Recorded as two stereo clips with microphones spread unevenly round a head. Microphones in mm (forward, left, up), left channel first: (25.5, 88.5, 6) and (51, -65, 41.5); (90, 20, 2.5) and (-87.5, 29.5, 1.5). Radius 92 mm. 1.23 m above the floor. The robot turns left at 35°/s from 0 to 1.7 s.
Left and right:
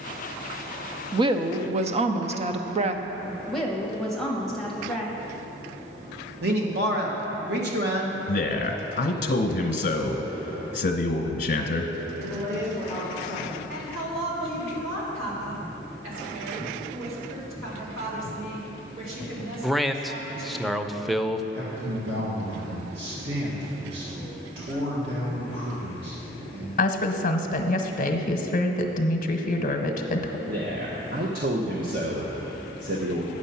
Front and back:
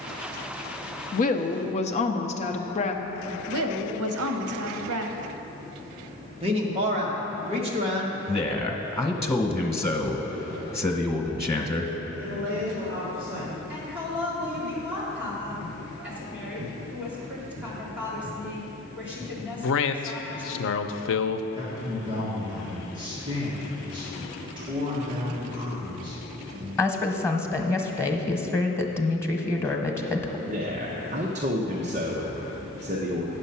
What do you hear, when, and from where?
1.1 s a woman speaking: 15° right, 0.6 m; by 3.0 s 35° right, 0.6 m
3.5 s a woman speaking: 170° right, 1.0 m
6.4 s a man speaking: 120° right, 1.2 m
8.3 s a man speaking: 75° left, 0.9 m
12.1 s a man speaking: 135° right, 1.9 m
13.7 s a woman speaking: 100° right, 2.5 m
19.6 s a man speaking: 10° left, 0.7 m
21.5 s a man speaking: 115° right, 1.5 m
26.8 s a woman speaking: 75° left, 0.9 m
30.5 s a man speaking: 130° right, 0.7 m